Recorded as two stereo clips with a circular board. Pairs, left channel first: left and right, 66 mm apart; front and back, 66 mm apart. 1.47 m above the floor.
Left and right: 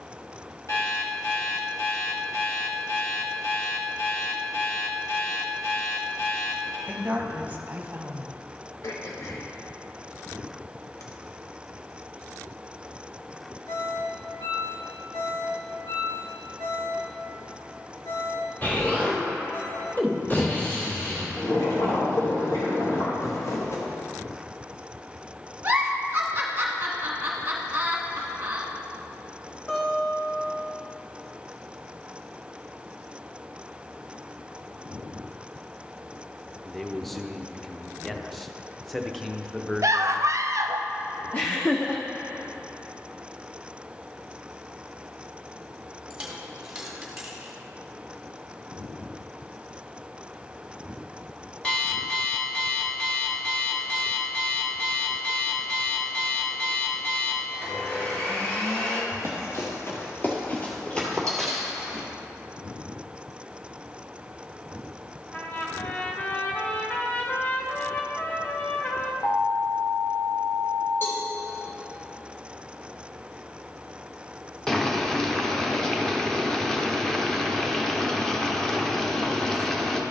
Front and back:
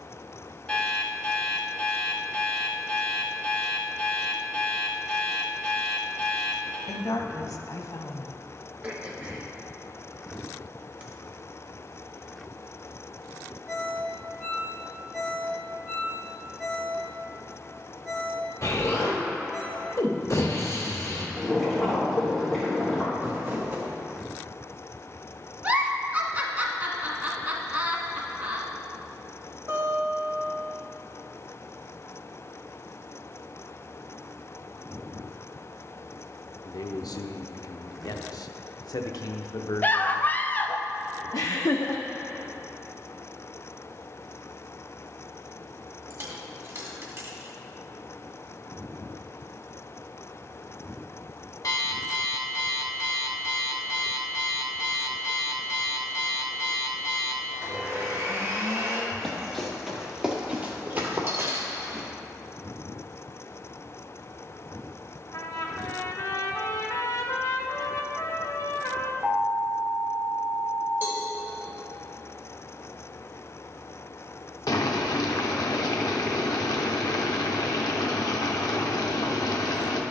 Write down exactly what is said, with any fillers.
In darkness I found it. They will soon become together, said the king to the bird.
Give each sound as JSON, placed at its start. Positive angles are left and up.
{"t": 0.7, "sound": "an alarm clock", "azimuth_deg": 70, "distance_m": 1.6}
{"t": 6.9, "sound": "a woman speaking", "azimuth_deg": -30, "distance_m": 0.8}
{"t": 8.8, "sound": "throat clearing", "azimuth_deg": 115, "distance_m": 1.1}
{"t": 13.7, "sound": "a ringtone", "azimuth_deg": 105, "distance_m": 2.5}
{"t": 18.6, "sound": "an explosion", "azimuth_deg": 30, "distance_m": 2.5}
{"t": 21.4, "sound": "boiling", "azimuth_deg": 90, "distance_m": 3.0}
{"t": 23.1, "sound": "crumpling", "azimuth_deg": 125, "distance_m": 1.2}
{"t": 25.6, "sound": "a giggle", "azimuth_deg": -135, "distance_m": 1.1}
{"t": 29.7, "sound": "a guitar", "azimuth_deg": 140, "distance_m": 3.0}
{"t": 36.6, "sound": "a man speaking", "azimuth_deg": 0, "distance_m": 0.6}
{"t": 39.8, "sound": "a scream", "azimuth_deg": -60, "distance_m": 0.5}
{"t": 41.3, "sound": "laughter", "azimuth_deg": 25, "distance_m": 0.6}
{"t": 46.1, "sound": "a dropped coin", "azimuth_deg": -165, "distance_m": 1.4}
{"t": 51.6, "sound": "an alarm clock", "azimuth_deg": 15, "distance_m": 1.3}
{"t": 57.5, "sound": "a blender", "azimuth_deg": 140, "distance_m": 2.5}
{"t": 59.1, "sound": "running footsteps", "azimuth_deg": 75, "distance_m": 2.5}
{"t": 65.3, "sound": "a trumpet", "azimuth_deg": 30, "distance_m": 0.8}
{"t": 69.2, "sound": "an alarm", "azimuth_deg": 125, "distance_m": 1.3}
{"t": 71.0, "sound": "a cowbell", "azimuth_deg": 130, "distance_m": 1.9}
{"t": 74.7, "sound": "boiling", "azimuth_deg": 10, "distance_m": 0.9}